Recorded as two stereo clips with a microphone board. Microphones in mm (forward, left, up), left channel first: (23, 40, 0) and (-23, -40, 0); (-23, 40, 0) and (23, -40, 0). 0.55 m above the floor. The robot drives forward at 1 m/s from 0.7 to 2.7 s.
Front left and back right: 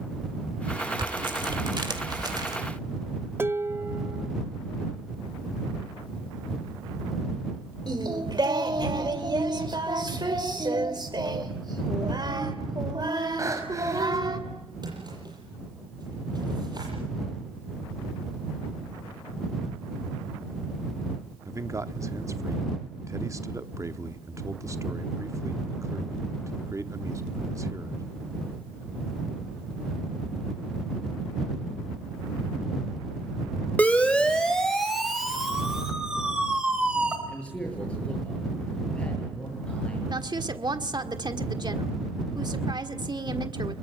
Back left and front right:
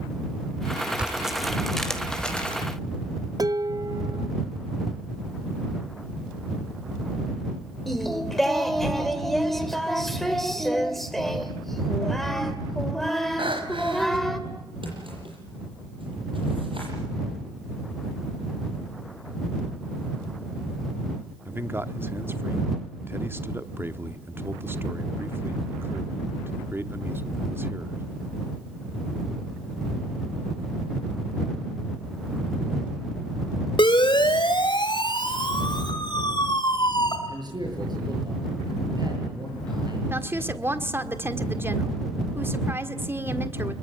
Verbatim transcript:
Idéer Jespers fødselsdag. Hurra, hurra, hurra. Having got his hands free, Teddy stood up bravely and told the story briefly and clearly, to the great amusement of his hearer. Malchus at once sought the tent of the general, who was surprised at seeing a minter with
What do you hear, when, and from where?
1.0 s tearing paper: 135° right, 1.3 m; by 2.6 s 160° right, 2.5 m
3.4 s dishes clattering: 65° right, 0.5 m
7.9 s singing: 150° right, 2.5 m
13.4 s breathing: 70° right, 4.5 m
14.8 s a drawer: 80° right, 9 m
21.4 s a man speaking: 100° right, 0.9 m
33.8 s a siren: 130° left, 2.5 m; by 37.2 s 160° left, 5.5 m
37.3 s a man speaking: 20° right, 8.5 m
40.1 s a woman speaking: 115° right, 1.6 m